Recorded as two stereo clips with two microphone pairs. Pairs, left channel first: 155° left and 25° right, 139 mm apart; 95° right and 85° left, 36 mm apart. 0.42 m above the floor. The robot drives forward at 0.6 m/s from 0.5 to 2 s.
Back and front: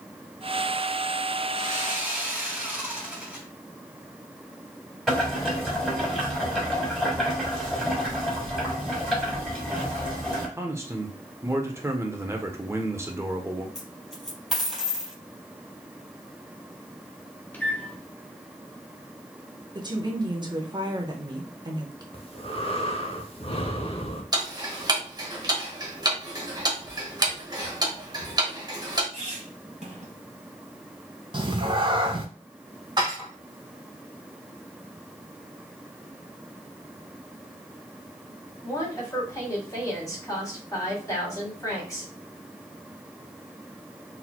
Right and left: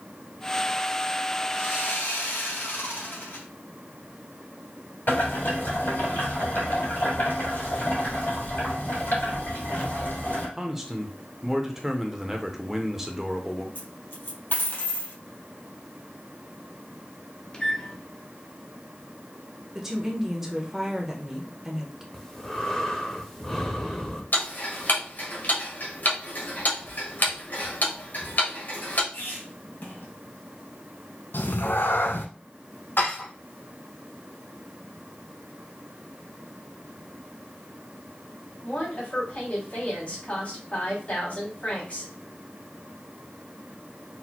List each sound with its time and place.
1.5 s sawing: 100° right, 2.5 m; by 3.5 s 110° right, 3 m
5.1 s boiling: 120° right, 3 m
10.6 s a man speaking: 15° left, 0.8 m
13.8 s a dropped coin: 120° right, 3 m
17.5 s a microwave: 140° right, 0.7 m
19.8 s a woman speaking: 10° left, 1.0 m
22.1 s breathing: 170° right, 0.8 m
24.3 s ticking: 85° right, 1.3 m
29.1 s a squeak: 65° right, 1.4 m
31.3 s a cat meowing: 80° right, 0.5 m
33.0 s dishes clattering: 85° right, 1.5 m
38.6 s a woman speaking: 140° right, 2.5 m